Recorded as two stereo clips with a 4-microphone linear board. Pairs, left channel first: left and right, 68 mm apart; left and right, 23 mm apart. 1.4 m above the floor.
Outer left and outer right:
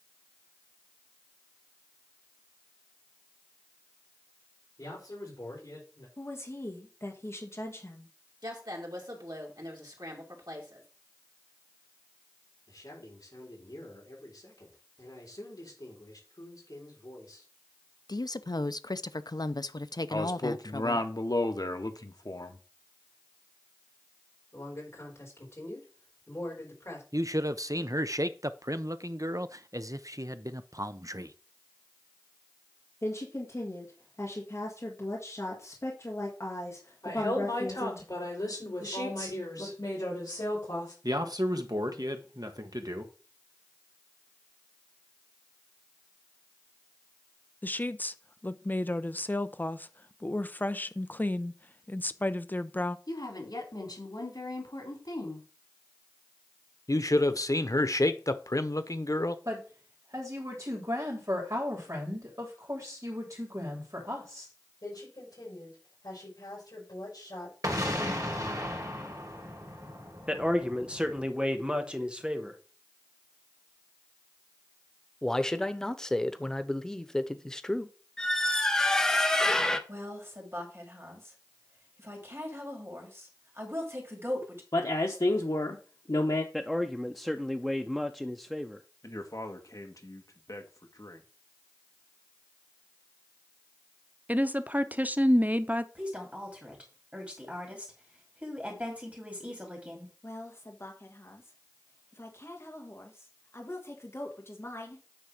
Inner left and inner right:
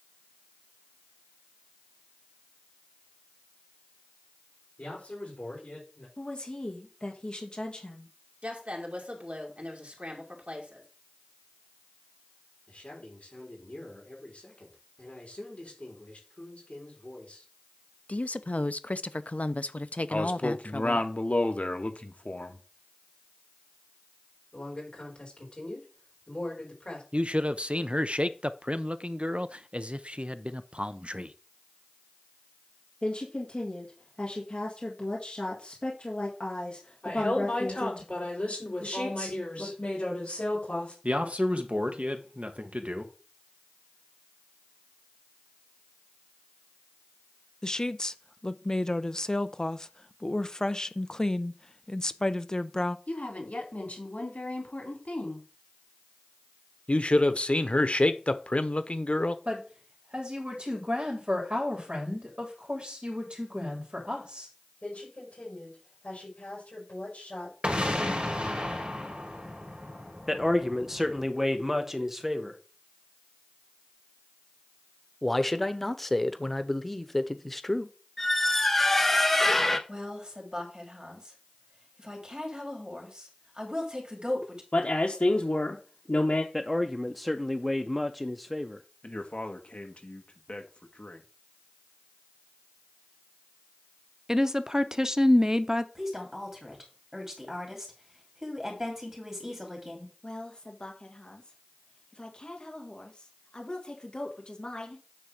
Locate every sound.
4.8 s a man speaking: 55° left (ahead or behind), 5 m
6.2 s a woman speaking: 40° left (ahead or behind), 2.0 m
8.4 s a woman speaking: 80° right, 2.5 m
12.7 s a man speaking: 65° left (ahead or behind), 4 m
18.1 s a woman speaking: 80° left, 0.5 m
20.1 s a man speaking: 75° left (ahead or behind), 1.1 m
24.5 s a man speaking: 45° left (ahead or behind), 3.5 m
27.1 s a man speaking: 55° right (ahead or behind), 0.5 m
33.0 s a woman speaking: 45° left (ahead or behind), 2.0 m
37.0 s a woman speaking: 60° left (ahead or behind), 6 m
38.8 s a woman speaking: 70° left (ahead or behind), 4.5 m
41.0 s a man speaking: 70° right (ahead or behind), 1.2 m
47.6 s a woman speaking: 30° left (ahead or behind), 0.5 m
53.1 s a woman speaking: 85° left, 3 m
56.9 s a man speaking: 55° left (ahead or behind), 0.8 m
59.5 s a woman speaking: 55° right (ahead or behind), 3 m
64.8 s a woman speaking: 70° left (ahead or behind), 5 m
67.6 s an explosion: 60° right (ahead or behind), 2.5 m
70.3 s a man speaking: 15° right (ahead or behind), 1.1 m
75.2 s a man speaking: 10° left (ahead or behind), 0.7 m
78.2 s a squeak: 10° left (ahead or behind), 0.9 m
79.9 s a woman speaking: 40° right (ahead or behind), 2.5 m
84.7 s a man speaking: 80° left, 0.9 m
86.5 s a man speaking: 5° right (ahead or behind), 0.5 m
89.0 s a man speaking: 60° left (ahead or behind), 1.5 m
94.3 s a woman speaking: 25° right (ahead or behind), 0.6 m
96.0 s a woman speaking: 20° right (ahead or behind), 2.5 m
100.2 s a woman speaking: 40° left (ahead or behind), 1.8 m